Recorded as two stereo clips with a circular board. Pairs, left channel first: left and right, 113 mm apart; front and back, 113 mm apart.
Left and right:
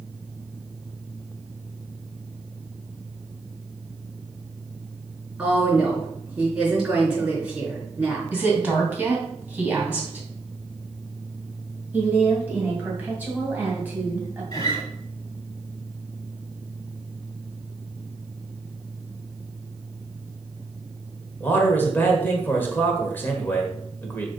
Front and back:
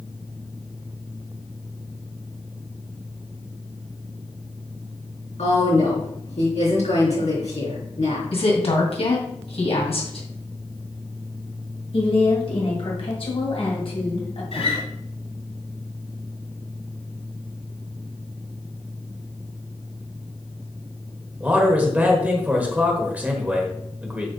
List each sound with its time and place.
5.4 s a woman speaking: 10° right, 3.5 m
8.3 s a woman speaking: 15° right, 2.5 m
11.9 s a woman speaking: 20° right, 2.5 m
14.5 s a guitar: 30° left, 3 m
21.4 s a man speaking: 130° left, 1.3 m